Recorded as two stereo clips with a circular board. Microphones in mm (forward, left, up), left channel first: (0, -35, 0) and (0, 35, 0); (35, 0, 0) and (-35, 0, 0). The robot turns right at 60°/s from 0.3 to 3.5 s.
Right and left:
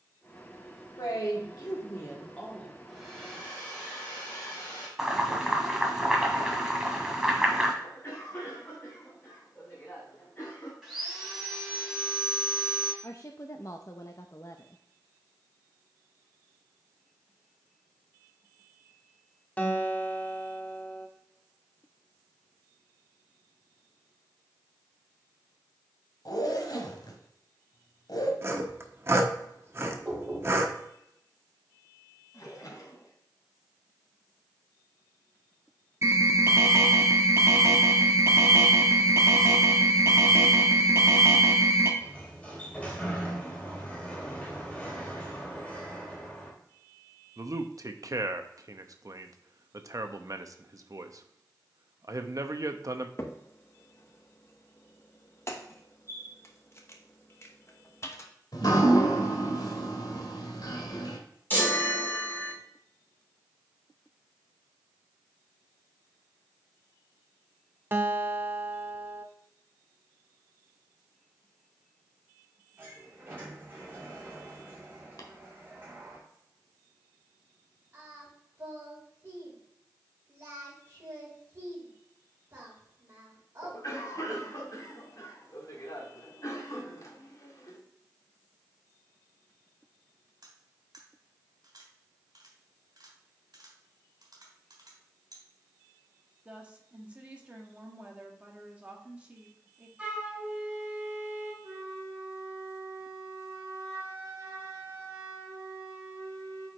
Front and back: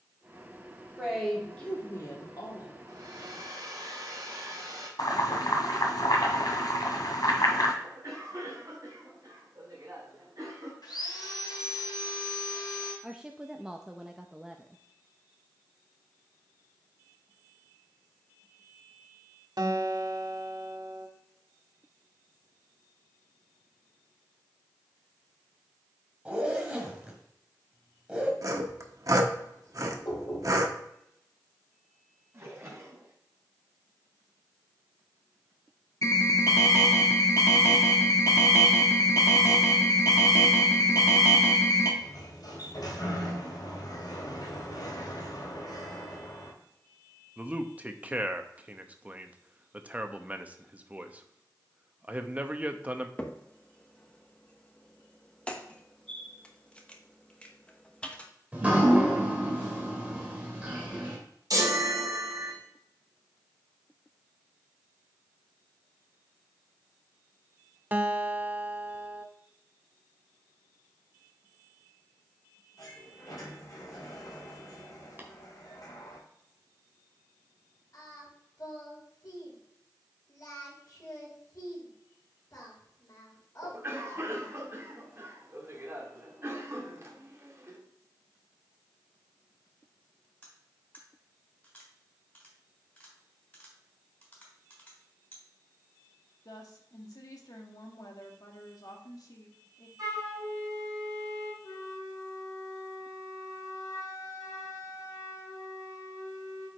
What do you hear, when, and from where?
1.0 s a man speaking: 105° right, 2.5 m; by 2.8 s straight ahead, 2.5 m
2.9 s a hair dryer: 170° left, 3.5 m; by 4.9 s 155° right, 3.5 m
5.0 s boiling: 10° left, 1.9 m
7.8 s a cough: 145° right, 2.5 m
10.8 s sawing: 5° left, 3 m
13.0 s a woman speaking: 105° right, 0.6 m
19.6 s a guitar: 160° right, 1.1 m
26.2 s a zipper: 105° right, 1.6 m
28.4 s sawing: 145° left, 1.0 m
29.8 s knocking: 20° left, 4 m
32.3 s a splash: 125° right, 3 m
36.0 s an alarm: 40° left, 1.2 m
42.0 s a sliding door: 15° right, 3 m
47.4 s a man speaking: 115° left, 0.7 m
53.2 s a crack: 65° right, 1.0 m
58.5 s dripping: 110° right, 2.0 m
61.5 s a chime: 155° right, 3 m
67.9 s a guitar: 130° left, 0.6 m
72.8 s a sliding door: 30° left, 4 m
75.2 s tapping: 120° right, 1.4 m
77.9 s singing: 35° left, 4 m
83.6 s a cough: 130° right, 2 m
90.4 s cutlery clinking: 60° left, 3 m
96.5 s a woman speaking: 20° left, 1.7 m
100.0 s a flute: 165° left, 2.0 m
101.6 s a flute: 30° left, 3 m